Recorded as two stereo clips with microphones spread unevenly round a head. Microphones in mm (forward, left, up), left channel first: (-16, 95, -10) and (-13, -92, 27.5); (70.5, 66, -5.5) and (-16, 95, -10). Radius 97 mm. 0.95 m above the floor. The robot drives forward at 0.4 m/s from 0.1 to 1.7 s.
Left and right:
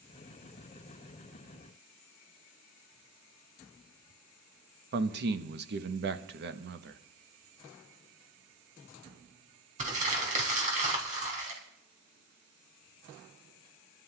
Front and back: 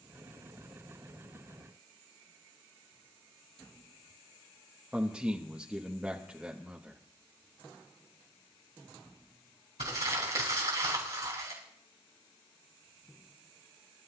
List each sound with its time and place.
4.9 s a man speaking: 120° right, 0.8 m
9.8 s crumpling: 145° right, 4 m